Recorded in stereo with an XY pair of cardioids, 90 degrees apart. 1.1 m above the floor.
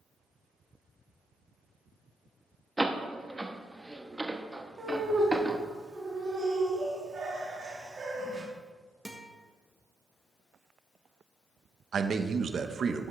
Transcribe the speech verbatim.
I may use that freedom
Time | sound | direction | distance
2.8 | a door slam | 10° right | 0.9 m
4.8 | laughter | 40° right | 1.8 m
9.1 | a guitar | 10° right | 1.1 m
11.9 | a man speaking | 50° right | 0.8 m